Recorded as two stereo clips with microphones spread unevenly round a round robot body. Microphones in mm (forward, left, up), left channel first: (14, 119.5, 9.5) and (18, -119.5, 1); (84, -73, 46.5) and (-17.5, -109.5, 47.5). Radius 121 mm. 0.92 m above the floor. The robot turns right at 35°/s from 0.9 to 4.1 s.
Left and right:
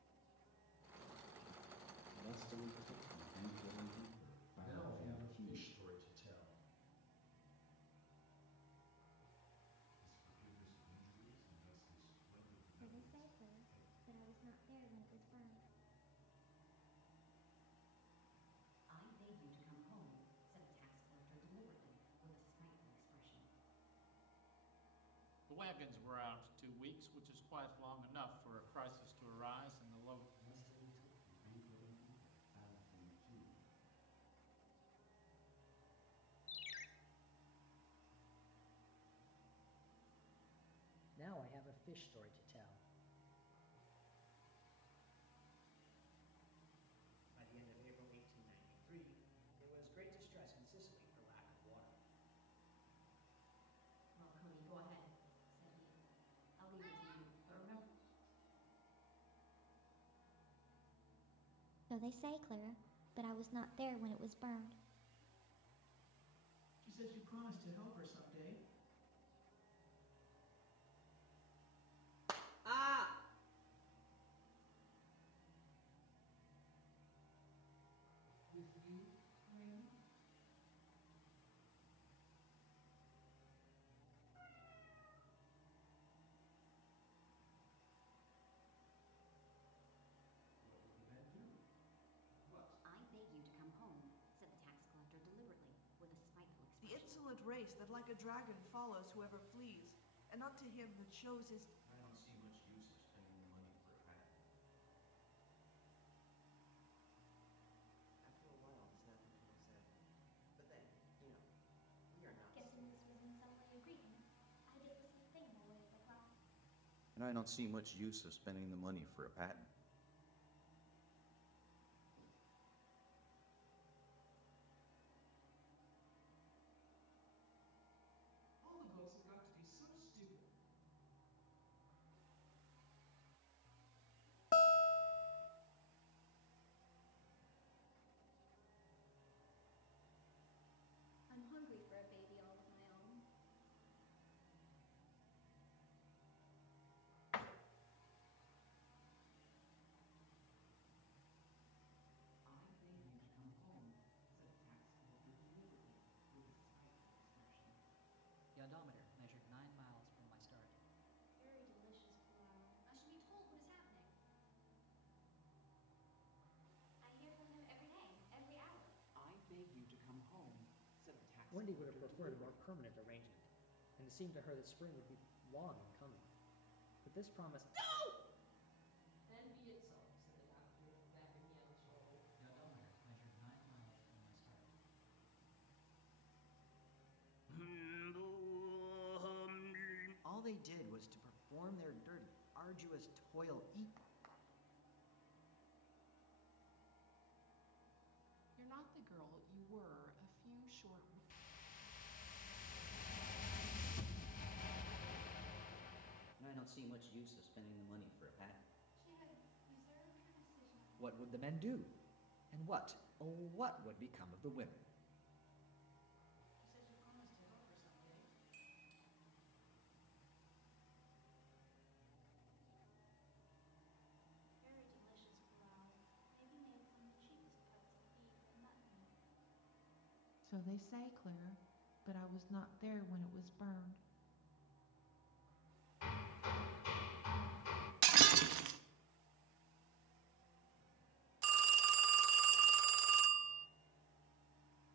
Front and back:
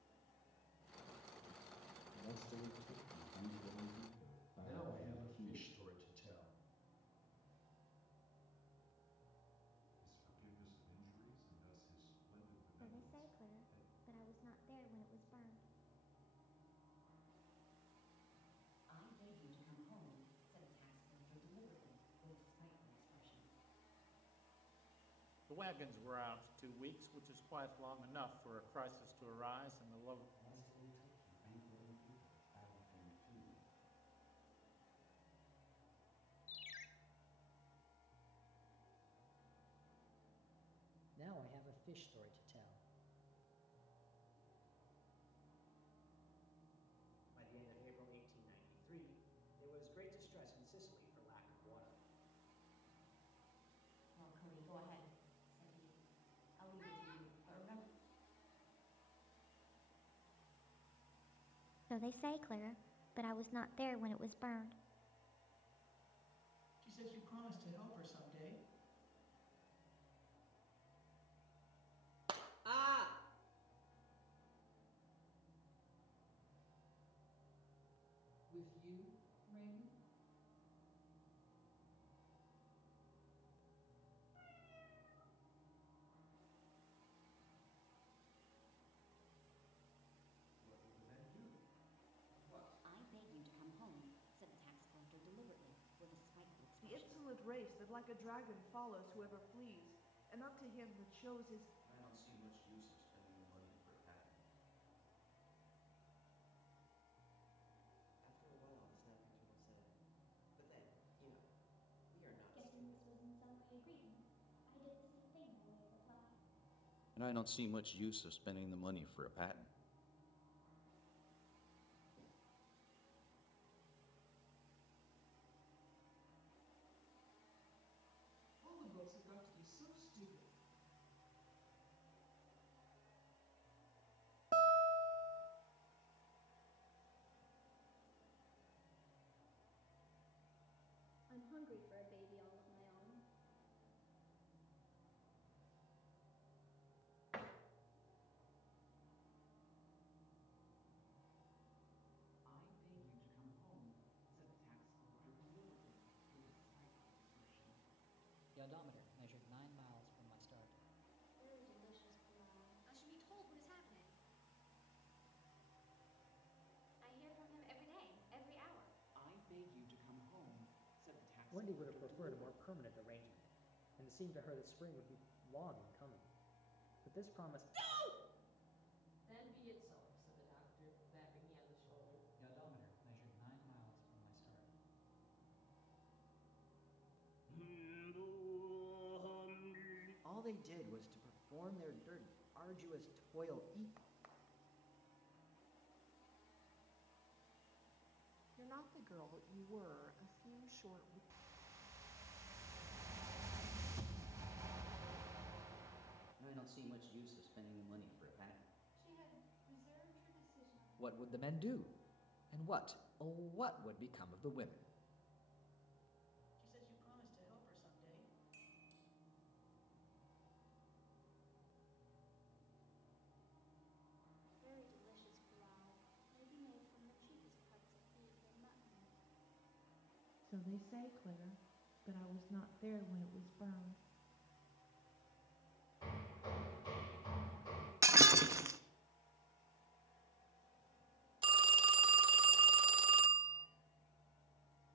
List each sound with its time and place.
2.1 s a man speaking: 10° right, 1.5 m; by 5.6 s 55° left, 1.5 m
4.6 s a man speaking: 60° right, 8 m
10.0 s a man speaking: 110° right, 5.5 m
12.8 s a woman speaking: 50° right, 1.2 m
18.9 s a woman speaking: 25° right, 7 m
25.5 s a man speaking: 90° right, 1.2 m
30.4 s a man speaking: 50° right, 6 m
36.5 s a ringtone: 30° left, 0.6 m
41.2 s a man speaking: 175° left, 0.5 m
47.4 s a man speaking: 40° right, 4 m
54.1 s a woman speaking: 50° right, 6 m
56.8 s a child speaking: 55° right, 3.5 m
61.9 s a woman speaking: 45° right, 0.5 m
66.8 s a man speaking: 70° right, 8.5 m
72.3 s a scream: 160° right, 0.9 m
78.5 s a woman speaking: 85° right, 7.5 m
84.3 s a cat meowing: 10° right, 5.5 m
90.6 s a man speaking: 60° right, 6 m
92.8 s a woman speaking: 125° right, 1.7 m
96.8 s a woman speaking: 100° left, 1.1 m
101.8 s a man speaking: 95° right, 8 m
108.2 s a man speaking: 15° right, 4 m
112.3 s a woman speaking: 75° left, 2 m
117.2 s a man speaking: 15° right, 0.6 m
122.2 s writing: 65° right, 8 m
128.6 s a woman speaking: 105° right, 7.5 m
134.5 s a guitar: 150° left, 0.6 m
141.3 s a woman speaking: 105° left, 1.7 m
147.3 s a door slam: 110° left, 0.9 m
152.4 s a woman speaking: 65° right, 6.5 m
158.6 s a man speaking: 125° right, 1.3 m
161.4 s a woman speaking: 35° right, 4 m
162.9 s a woman speaking: 70° right, 3 m
167.0 s a woman speaking: 75° right, 3.5 m
169.2 s a woman speaking: 150° right, 1.9 m
171.5 s a man speaking: 65° left, 0.7 m
177.7 s a shout: 160° right, 0.8 m
179.3 s a woman speaking: 75° right, 7 m
182.4 s a man speaking: 45° right, 6 m
187.5 s singing: 55° left, 0.5 m
190.2 s a man speaking: 110° left, 0.8 m
194.0 s a crack: 80° right, 2.5 m
198.6 s a woman speaking: 95° right, 1.1 m
201.3 s a whoosh: 140° left, 0.6 m
206.4 s a man speaking: 155° left, 1.1 m
209.0 s a woman speaking: 95° right, 8.5 m
211.0 s a man speaking: 25° right, 0.9 m
216.6 s a man speaking: 65° right, 5.5 m
218.5 s a chime: 95° right, 2.5 m
224.6 s a woman speaking: 100° right, 2.5 m
230.4 s a woman speaking: 95° left, 0.7 m
236.0 s hammering: 95° left, 0.9 m
238.0 s breaking glass: 90° right, 0.7 m
241.4 s a phone ringing: 115° right, 0.5 m